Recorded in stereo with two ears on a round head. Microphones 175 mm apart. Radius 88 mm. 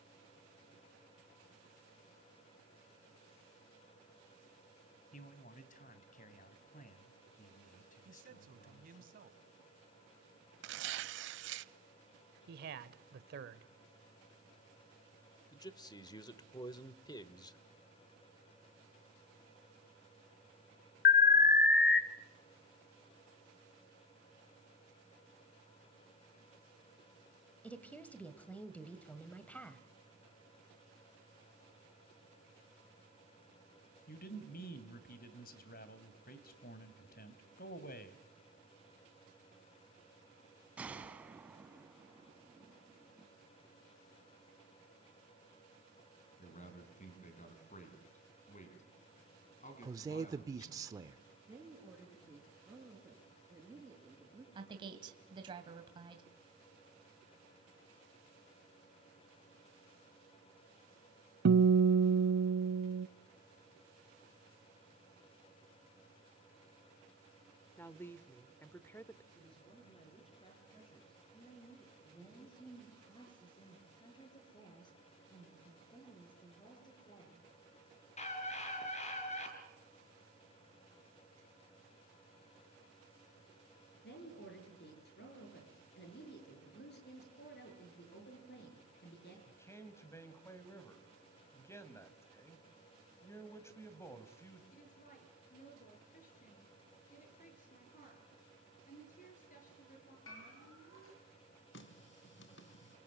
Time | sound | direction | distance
5.1 | a man speaking | 40° left (ahead or behind) | 2.5 m
8.1 | a man speaking | 45° right (ahead or behind) | 2.5 m
10.6 | tearing paper | 65° right (ahead or behind) | 0.8 m
12.5 | a man speaking | 55° right (ahead or behind) | 1.4 m
15.5 | a man speaking | 20° left (ahead or behind) | 1.1 m
21.1 | an alarm | 50° left (ahead or behind) | 0.9 m
27.6 | a woman speaking | 5° left (ahead or behind) | 1.6 m
34.1 | a man speaking | 50° left (ahead or behind) | 2 m
40.8 | a gunshot | 10° right (ahead or behind) | 1.5 m
46.4 | a man speaking | 40° left (ahead or behind) | 5 m
49.8 | a man speaking | 20° right (ahead or behind) | 0.8 m
51.5 | a woman speaking | 10° right (ahead or behind) | 6.5 m
54.5 | a woman speaking | 25° right (ahead or behind) | 2.5 m
61.5 | a guitar | 65° right (ahead or behind) | 0.7 m
67.8 | a woman speaking | 10° left (ahead or behind) | 0.8 m
69.3 | a woman speaking | 30° left (ahead or behind) | 8 m
72.1 | a woman speaking | 25° left (ahead or behind) | 8 m
78.2 | a scream | 35° left (ahead or behind) | 5.5 m
84.0 | a woman speaking | 60° left (ahead or behind) | 7.5 m
89.5 | a man speaking | 15° left (ahead or behind) | 2.5 m
94.7 | a woman speaking | 40° left (ahead or behind) | 6.5 m
100.3 | a bell | 75° left (ahead or behind) | 8.5 m
101.7 | a running tap | 70° left (ahead or behind) | 2.5 m